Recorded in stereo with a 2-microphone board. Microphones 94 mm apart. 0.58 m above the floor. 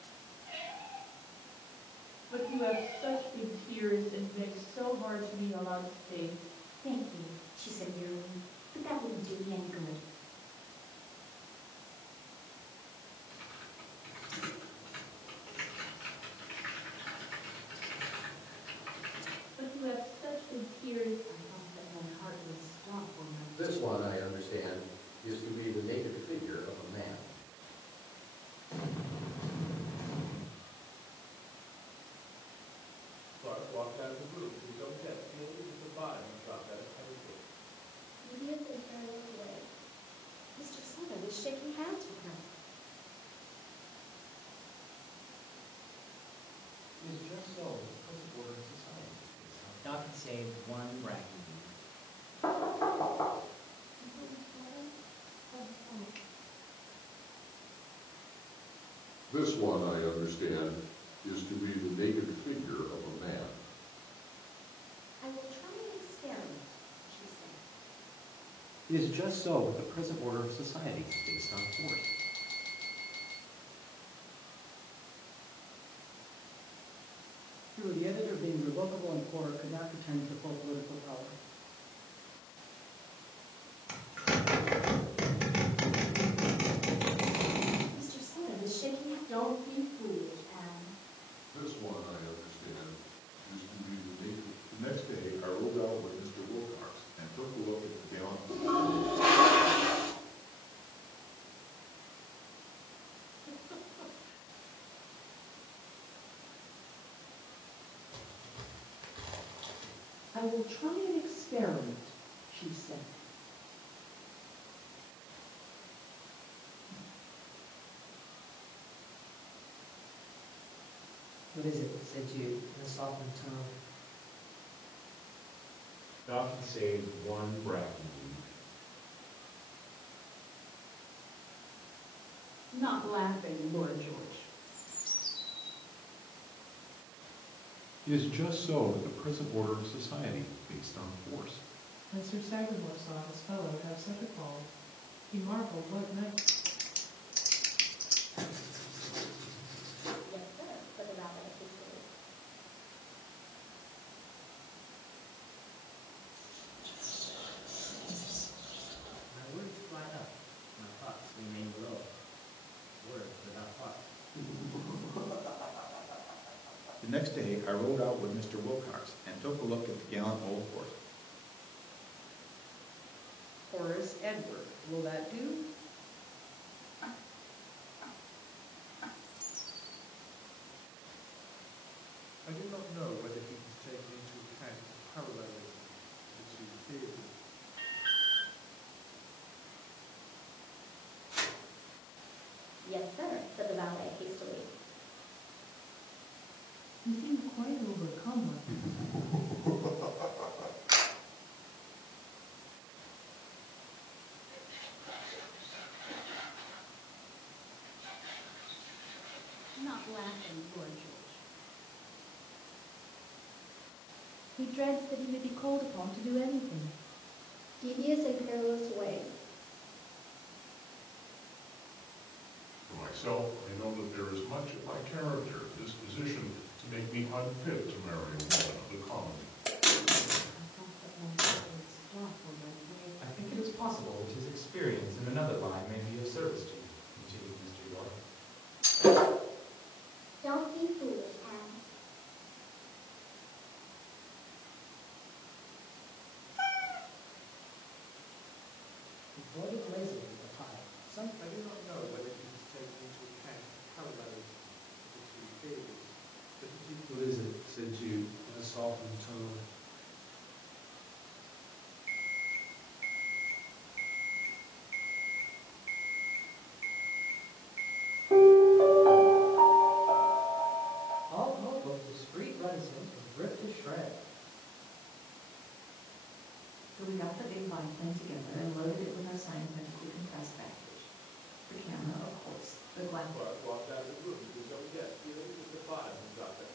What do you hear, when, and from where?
0.5 s a squeak: 25° right (ahead or behind), 0.9 m
2.3 s a woman speaking: 25° left (ahead or behind), 1.2 m
6.8 s a woman speaking: 5° right (ahead or behind), 1.1 m
13.3 s typing on a keyboard: 15° right (ahead or behind), 2 m
19.6 s a woman speaking: 35° right (ahead or behind), 1.9 m
21.3 s a woman speaking: 40° right (ahead or behind), 1.0 m
23.6 s a man speaking: 40° left (ahead or behind), 1.5 m
28.7 s an explosion: 30° left (ahead or behind), 0.6 m
33.4 s a man speaking: 40° right (ahead or behind), 2 m
38.2 s a woman speaking: 20° right (ahead or behind), 1.5 m
40.6 s a woman speaking: 10° left (ahead or behind), 1.0 m
47.0 s a man speaking: 15° right (ahead or behind), 1.4 m
49.8 s a man speaking: 5° left (ahead or behind), 0.7 m
52.4 s knocking: 40° left (ahead or behind), 0.5 m
54.0 s a woman speaking: 20° right (ahead or behind), 2 m
56.1 s a finger snap: centre (ahead or behind), 1.3 m
59.3 s a man speaking: 45° left (ahead or behind), 0.9 m
65.2 s a woman speaking: 10° right (ahead or behind), 1.3 m
68.9 s a man speaking: 30° right (ahead or behind), 0.7 m
71.1 s tapping: 55° left (ahead or behind), 1.1 m
77.8 s a man speaking: 30° right (ahead or behind), 0.6 m
83.9 s a zipper: 10° right (ahead or behind), 1.0 m
87.9 s a woman speaking: 40° right (ahead or behind), 2 m
89.3 s a woman speaking: 30° left (ahead or behind), 1.3 m
91.5 s a man speaking: 50° left (ahead or behind), 1.2 m
94.7 s a man speaking: 35° left (ahead or behind), 1.1 m
98.5 s a toilet flushing: 15° right (ahead or behind), 2 m
103.3 s a giggle: 5° right (ahead or behind), 1.1 m
108.1 s a crack: 60° right (ahead or behind), 0.8 m
110.3 s a woman speaking: 20° right (ahead or behind), 1.0 m
116.9 s a snare drum: 15° right (ahead or behind), 1.4 m
121.5 s a man speaking: centre (ahead or behind), 1.8 m
126.3 s a man speaking: 10° left (ahead or behind), 1.2 m
132.7 s a woman speaking: 40° right (ahead or behind), 1.5 m
134.7 s a bird: 65° left (ahead or behind), 0.7 m
138.1 s a man speaking: 10° right (ahead or behind), 0.6 m
142.1 s a woman speaking: 30° right (ahead or behind), 2 m
146.4 s typing on a keyboard: 15° right (ahead or behind), 0.6 m
148.4 s writing: 40° right (ahead or behind), 1.2 m
150.2 s a woman speaking: 35° left (ahead or behind), 1.1 m
156.3 s whispering: 35° right (ahead or behind), 2.0 m
159.3 s a man speaking: 25° right (ahead or behind), 1.9 m
164.3 s laughter: 55° left (ahead or behind), 1.1 m
167.0 s a man speaking: 5° left (ahead or behind), 0.7 m
173.7 s a woman speaking: 5° right (ahead or behind), 0.7 m
177.0 s ticking: 55° left (ahead or behind), 0.6 m
179.2 s a bird: 10° right (ahead or behind), 0.6 m
182.5 s a man speaking: 5° right (ahead or behind), 0.7 m
187.8 s an alarm: 45° right (ahead or behind), 0.6 m
191.4 s crumpling: 5° left (ahead or behind), 1.1 m
192.8 s a woman speaking: 20° right (ahead or behind), 1.0 m
197.1 s a woman speaking: 25° left (ahead or behind), 0.8 m
198.7 s laughter: 25° left (ahead or behind), 1.0 m
200.9 s a camera shutter: 45° right (ahead or behind), 0.6 m
204.5 s a squeak: 35° right (ahead or behind), 1.8 m
209.8 s a woman speaking: centre (ahead or behind), 0.6 m
214.6 s a woman speaking: centre (ahead or behind), 0.6 m
217.8 s a woman speaking: 5° left (ahead or behind), 1.0 m
222.9 s a man speaking: 5° left (ahead or behind), 1.7 m
228.4 s tape being pulled: centre (ahead or behind), 0.8 m
230.6 s a woman speaking: 5° right (ahead or behind), 0.8 m
233.2 s a man speaking: 10° right (ahead or behind), 1.9 m
238.8 s breaking glass: 25° right (ahead or behind), 2 m
240.4 s a woman speaking: 5° right (ahead or behind), 1.8 m
246.6 s a cat meowing: 35° left (ahead or behind), 0.5 m
249.4 s a man speaking: 25° left (ahead or behind), 0.9 m
251.4 s a man speaking: 5° right (ahead or behind), 0.9 m
257.1 s a man speaking: 15° right (ahead or behind), 1.0 m
262.1 s an alarm clock: 30° right (ahead or behind), 1.0 m
268.3 s a piano: 65° right (ahead or behind), 0.8 m
271.3 s a man speaking: 50° right (ahead or behind), 2 m
277.0 s a woman speaking: 25° left (ahead or behind), 1.2 m
283.3 s a man speaking: 35° right (ahead or behind), 1.5 m